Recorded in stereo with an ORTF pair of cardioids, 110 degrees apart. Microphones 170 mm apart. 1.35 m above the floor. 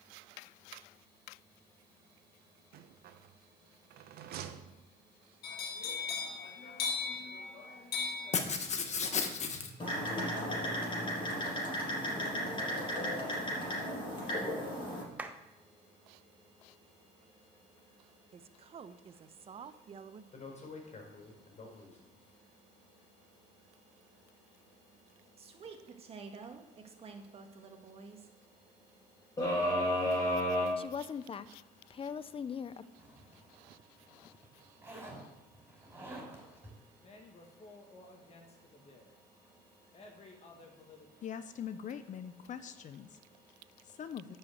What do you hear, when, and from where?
2.7 s a rattle: 65° right, 0.9 m
5.4 s a bell: 70° left, 1.8 m
8.3 s writing: 40° left, 1.3 m
9.8 s typing on a keyboard: 30° left, 4.5 m
15.2 s a clap: 10° right, 0.9 m
18.3 s a woman speaking: 35° right, 0.8 m
20.3 s a man speaking: 40° left, 4.5 m
25.4 s a woman speaking: 35° right, 1.9 m
29.4 s a scream: 25° left, 4.5 m
30.8 s a woman speaking: 35° left, 0.6 m
33.0 s a zipper: 10° right, 6 m
37.0 s a man speaking: 40° left, 2 m
41.2 s a woman speaking: 50° left, 0.6 m